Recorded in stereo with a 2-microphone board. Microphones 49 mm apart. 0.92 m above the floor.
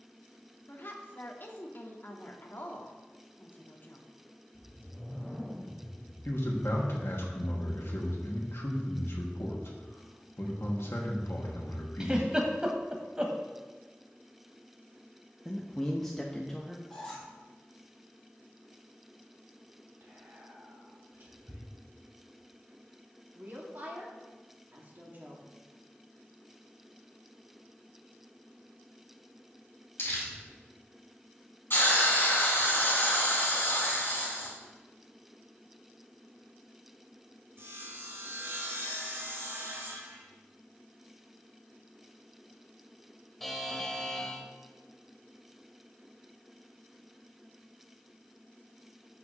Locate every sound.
0.7 s a woman speaking: 45° left (ahead or behind), 1.5 m
4.5 s a whoosh: 5° right (ahead or behind), 2.0 m
6.2 s a man speaking: 60° left (ahead or behind), 1.9 m
12.0 s a giggle: 20° right (ahead or behind), 1.1 m
15.4 s a man speaking: 10° left (ahead or behind), 0.8 m
16.9 s a squeak: 10° left (ahead or behind), 2.5 m
20.0 s whispering: 45° right (ahead or behind), 3.5 m
23.4 s a woman speaking: 40° right (ahead or behind), 2 m
30.0 s crumpling: 55° left (ahead or behind), 2.5 m
31.7 s a hiss: 50° left (ahead or behind), 3.5 m
37.6 s sawing: 65° right (ahead or behind), 2.5 m
43.4 s a buzzer: 5° left (ahead or behind), 1.2 m